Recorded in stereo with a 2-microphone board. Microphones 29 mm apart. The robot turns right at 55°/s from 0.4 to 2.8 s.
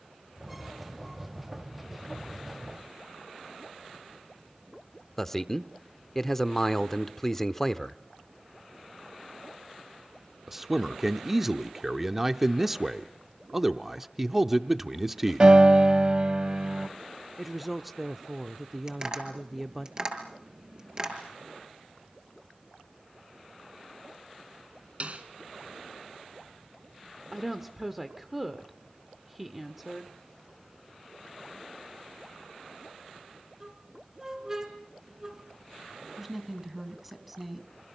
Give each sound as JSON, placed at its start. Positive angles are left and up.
{"t": 5.2, "sound": "a man speaking", "side_deg": 15, "distance_m": 0.8}
{"t": 10.5, "sound": "a man speaking", "side_deg": -10, "distance_m": 0.7}
{"t": 15.4, "sound": "a piano", "side_deg": -30, "distance_m": 1.3}
{"t": 17.4, "sound": "a woman speaking", "side_deg": 0, "distance_m": 0.7}
{"t": 18.9, "sound": "tapping", "side_deg": -30, "distance_m": 5.5}
{"t": 25.0, "sound": "a snare drum", "side_deg": -50, "distance_m": 2.0}
{"t": 27.3, "sound": "a woman speaking", "side_deg": -5, "distance_m": 1.2}
{"t": 33.6, "sound": "a squeak", "side_deg": -20, "distance_m": 4.0}
{"t": 36.2, "sound": "a woman speaking", "side_deg": -5, "distance_m": 3.0}